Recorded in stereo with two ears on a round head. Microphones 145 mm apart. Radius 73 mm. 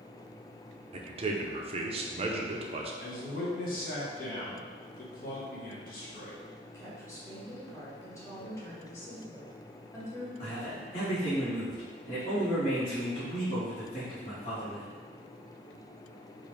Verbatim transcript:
And you taken her face and measured it by... As the witness sat down, the clock began to strike. Captain Spain departed the tall and turned to the scene. And through... I have had everything removed, and it only remains for me to weep over the victim my father left.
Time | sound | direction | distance
0.9 | a man speaking | 35° right (ahead or behind) | 0.5 m
3.0 | a man speaking | 60° left (ahead or behind) | 1.1 m
6.7 | a woman speaking | 20° left (ahead or behind) | 1.4 m
10.4 | a man speaking | 60° left (ahead or behind) | 1.7 m